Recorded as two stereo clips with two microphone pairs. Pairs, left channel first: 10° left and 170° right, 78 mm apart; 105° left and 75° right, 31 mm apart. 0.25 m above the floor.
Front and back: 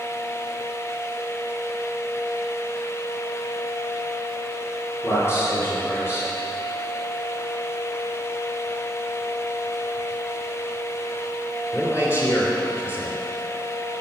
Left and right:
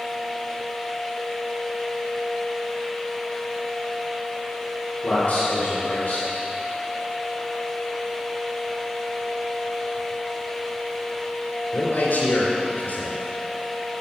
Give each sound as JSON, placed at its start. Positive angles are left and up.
{"t": 5.0, "sound": "a man speaking", "azimuth_deg": 60, "distance_m": 3.0}
{"t": 11.7, "sound": "a man speaking", "azimuth_deg": 70, "distance_m": 3.0}